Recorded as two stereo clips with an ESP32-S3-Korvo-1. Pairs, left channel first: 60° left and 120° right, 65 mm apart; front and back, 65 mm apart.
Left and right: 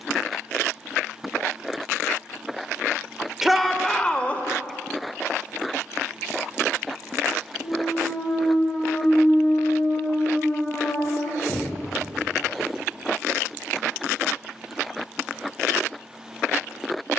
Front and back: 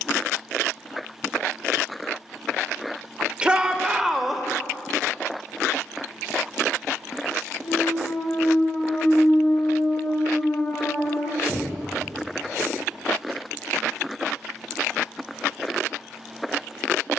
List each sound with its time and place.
3.4 s a shout: 170° left, 0.9 m; by 4.4 s 100° left, 1.0 m
7.6 s a clunk: 30° left, 1.8 m
11.5 s a thud: 120° left, 5.5 m